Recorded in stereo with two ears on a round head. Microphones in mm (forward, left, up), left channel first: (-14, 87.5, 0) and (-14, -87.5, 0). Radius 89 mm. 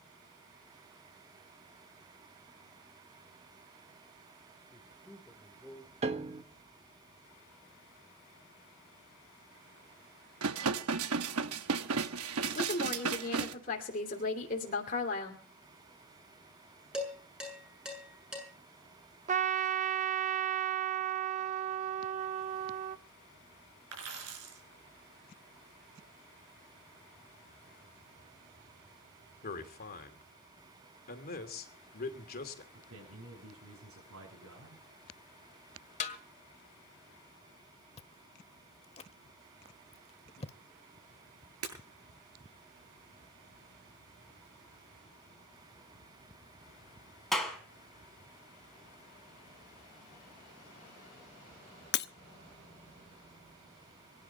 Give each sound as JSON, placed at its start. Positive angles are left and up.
{"t": 4.7, "sound": "a man speaking", "side_deg": 0, "distance_m": 3.0}
{"t": 6.0, "sound": "a piano", "side_deg": -30, "distance_m": 1.6}
{"t": 10.4, "sound": "dishes clattering", "side_deg": -75, "distance_m": 1.1}
{"t": 12.6, "sound": "a woman speaking", "side_deg": 40, "distance_m": 2.5}
{"t": 16.9, "sound": "dishes clattering", "side_deg": -5, "distance_m": 8.5}
{"t": 19.3, "sound": "a trumpet", "side_deg": -35, "distance_m": 0.7}
{"t": 23.9, "sound": "a dropped coin", "side_deg": -80, "distance_m": 6.0}
{"t": 29.4, "sound": "a man speaking", "side_deg": 50, "distance_m": 3.0}
{"t": 32.7, "sound": "a man speaking", "side_deg": -80, "distance_m": 7.0}
{"t": 36.0, "sound": "a snare drum", "side_deg": 40, "distance_m": 2.0}
{"t": 38.0, "sound": "chewing", "side_deg": 30, "distance_m": 0.9}
{"t": 41.6, "sound": "breaking glass", "side_deg": -80, "distance_m": 7.5}
{"t": 47.3, "sound": "a clap", "side_deg": 0, "distance_m": 6.0}
{"t": 51.9, "sound": "breaking glass", "side_deg": 55, "distance_m": 0.8}